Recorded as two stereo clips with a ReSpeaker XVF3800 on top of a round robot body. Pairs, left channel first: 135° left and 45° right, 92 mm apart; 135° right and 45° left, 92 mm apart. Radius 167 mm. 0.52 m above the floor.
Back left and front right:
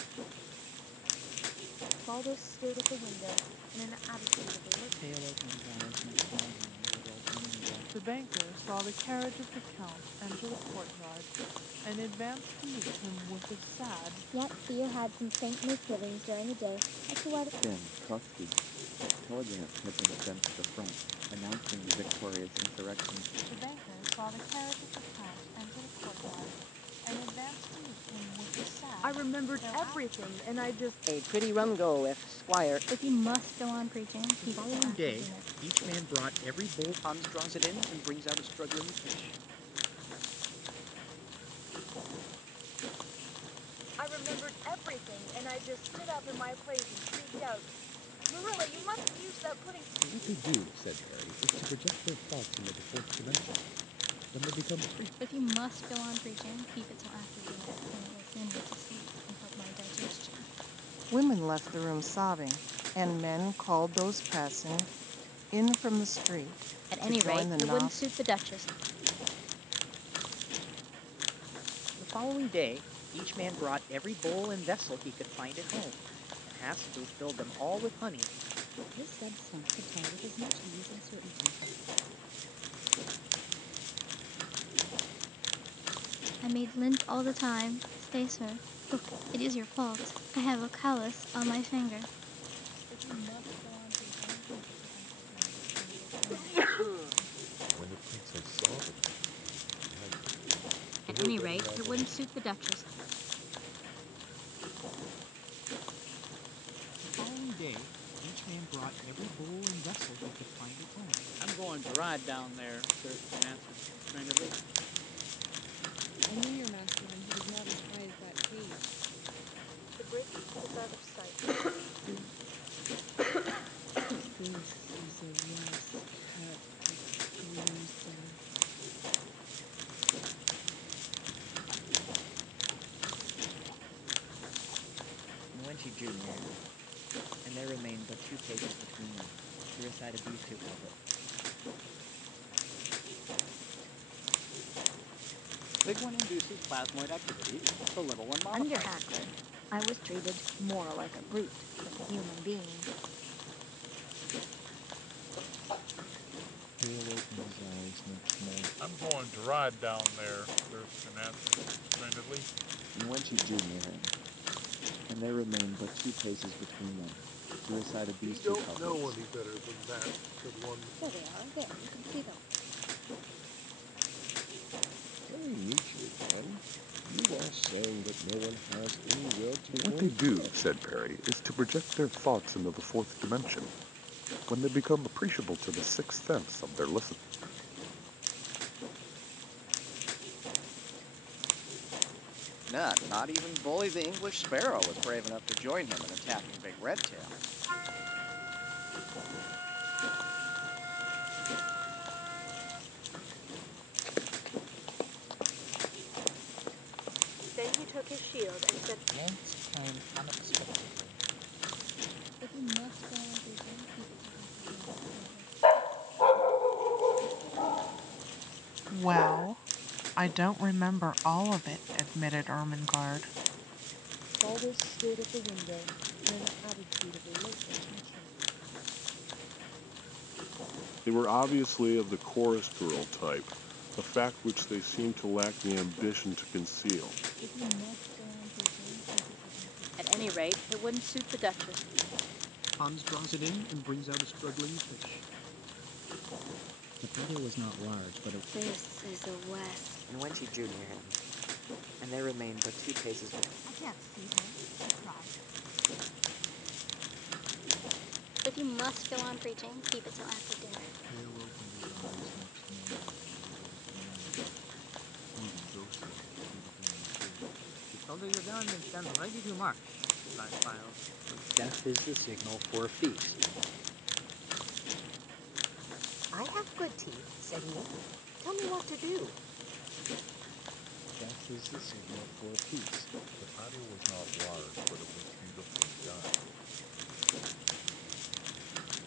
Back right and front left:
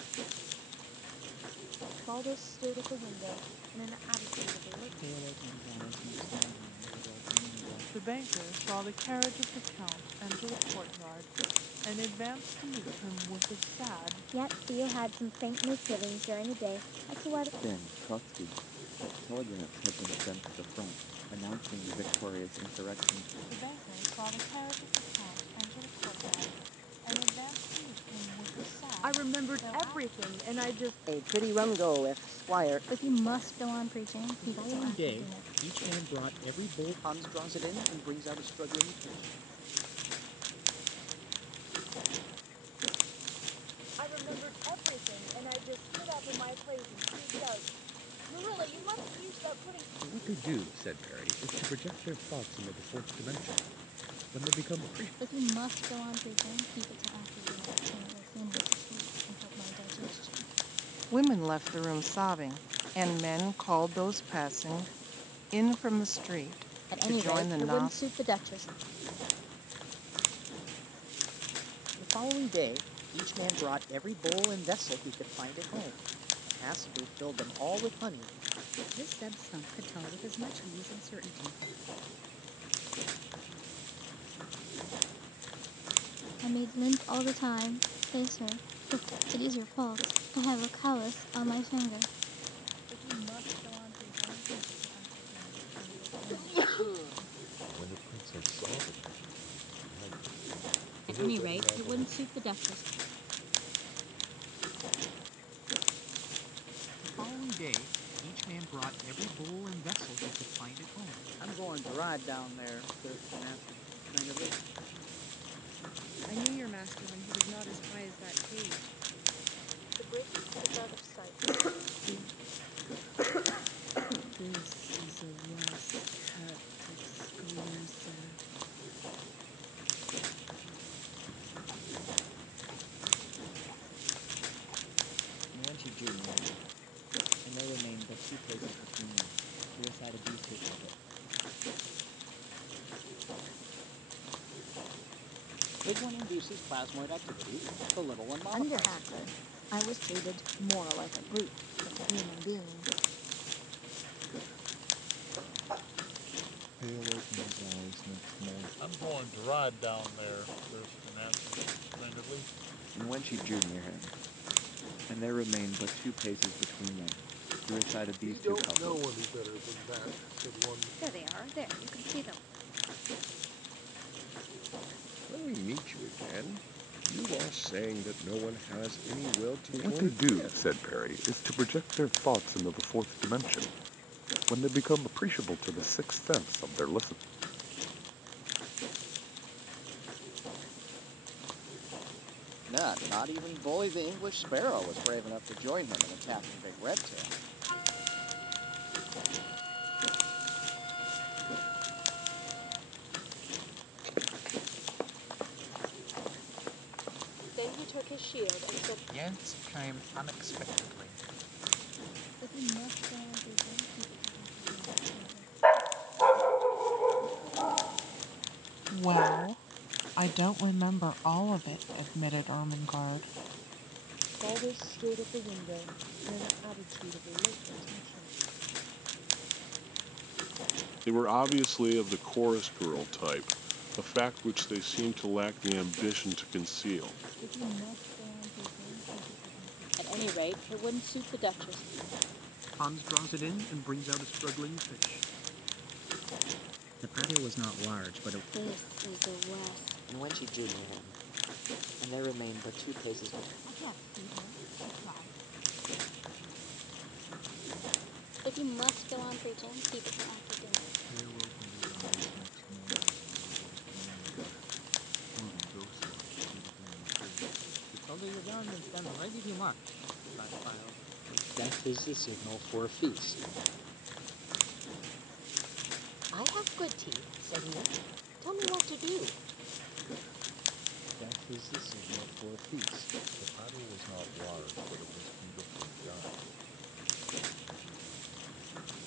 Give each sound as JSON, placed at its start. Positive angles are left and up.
{"t": 2.1, "sound": "a woman speaking", "azimuth_deg": 80}
{"t": 5.0, "sound": "a man speaking", "azimuth_deg": -125}
{"t": 7.9, "sound": "a woman speaking", "azimuth_deg": -5}
{"t": 14.3, "sound": "a woman speaking", "azimuth_deg": -15}
{"t": 17.6, "sound": "a man speaking", "azimuth_deg": -95}
{"t": 23.5, "sound": "a woman speaking", "azimuth_deg": -175}
{"t": 29.0, "sound": "a woman speaking", "azimuth_deg": 95}
{"t": 31.1, "sound": "a man speaking", "azimuth_deg": 60}
{"t": 32.9, "sound": "a woman speaking", "azimuth_deg": -100}
{"t": 34.4, "sound": "a man speaking", "azimuth_deg": -140}
{"t": 37.0, "sound": "a man speaking", "azimuth_deg": 50}
{"t": 44.0, "sound": "a woman speaking", "azimuth_deg": 50}
{"t": 50.0, "sound": "a man speaking", "azimuth_deg": 125}
{"t": 55.2, "sound": "a woman speaking", "azimuth_deg": 45}
{"t": 61.1, "sound": "a woman speaking", "azimuth_deg": -35}
{"t": 66.9, "sound": "a woman speaking", "azimuth_deg": -140}
{"t": 72.0, "sound": "a man speaking", "azimuth_deg": 25}
{"t": 78.9, "sound": "a woman speaking", "azimuth_deg": -40}
{"t": 81.6, "sound": "cutlery clinking", "azimuth_deg": -90}
{"t": 86.4, "sound": "a woman speaking", "azimuth_deg": -145}
{"t": 92.9, "sound": "a woman speaking", "azimuth_deg": 130}
{"t": 96.3, "sound": "a sneeze", "azimuth_deg": -115}
{"t": 97.7, "sound": "a man speaking", "azimuth_deg": -100}
{"t": 101.1, "sound": "a woman speaking", "azimuth_deg": 40}
{"t": 107.0, "sound": "a man speaking", "azimuth_deg": 145}
{"t": 111.4, "sound": "a man speaking", "azimuth_deg": -140}
{"t": 116.3, "sound": "a woman speaking", "azimuth_deg": 135}
{"t": 120.0, "sound": "a woman speaking", "azimuth_deg": 180}
{"t": 121.5, "sound": "a cough", "azimuth_deg": -150}
{"t": 124.4, "sound": "a woman speaking", "azimuth_deg": 170}
{"t": 131.3, "sound": "ticking", "azimuth_deg": 165}
{"t": 135.5, "sound": "a man speaking", "azimuth_deg": -120}
{"t": 145.8, "sound": "a man speaking", "azimuth_deg": 65}
{"t": 148.5, "sound": "a woman speaking", "azimuth_deg": -115}
{"t": 155.4, "sound": "a whoosh", "azimuth_deg": 105}
{"t": 156.8, "sound": "a man speaking", "azimuth_deg": 95}
{"t": 158.8, "sound": "a man speaking", "azimuth_deg": -120}
{"t": 162.9, "sound": "a man speaking", "azimuth_deg": -65}
{"t": 168.2, "sound": "a man speaking", "azimuth_deg": 25}
{"t": 171.0, "sound": "a woman speaking", "azimuth_deg": -50}
{"t": 175.3, "sound": "a man speaking", "azimuth_deg": -40}
{"t": 179.7, "sound": "a man speaking", "azimuth_deg": -85}
{"t": 192.7, "sound": "a man speaking", "azimuth_deg": 35}
{"t": 197.7, "sound": "a flute", "azimuth_deg": -110}
{"t": 204.1, "sound": "running footsteps", "azimuth_deg": 50}
{"t": 207.6, "sound": "a woman speaking", "azimuth_deg": -115}
{"t": 209.1, "sound": "a man speaking", "azimuth_deg": -40}
{"t": 212.4, "sound": "a woman speaking", "azimuth_deg": -95}
{"t": 215.6, "sound": "a dog barking", "azimuth_deg": 150}
{"t": 218.9, "sound": "a woman speaking", "azimuth_deg": -130}
{"t": 224.4, "sound": "a woman speaking", "azimuth_deg": 85}
{"t": 231.1, "sound": "a man speaking", "azimuth_deg": 125}
{"t": 237.4, "sound": "a woman speaking", "azimuth_deg": 160}
{"t": 240.0, "sound": "a woman speaking", "azimuth_deg": -125}
{"t": 242.8, "sound": "a man speaking", "azimuth_deg": 150}
{"t": 247.0, "sound": "a man speaking", "azimuth_deg": -40}
{"t": 248.5, "sound": "a woman speaking", "azimuth_deg": -130}
{"t": 250.1, "sound": "a man speaking", "azimuth_deg": -105}
{"t": 253.7, "sound": "a woman speaking", "azimuth_deg": -170}
{"t": 258.4, "sound": "a woman speaking", "azimuth_deg": -140}
{"t": 261.1, "sound": "a man speaking", "azimuth_deg": 175}
{"t": 268.1, "sound": "a man speaking", "azimuth_deg": -150}
{"t": 271.6, "sound": "a man speaking", "azimuth_deg": -115}
{"t": 276.3, "sound": "a woman speaking", "azimuth_deg": 10}
{"t": 281.2, "sound": "a man speaking", "azimuth_deg": 90}
{"t": 283.4, "sound": "a man speaking", "azimuth_deg": 75}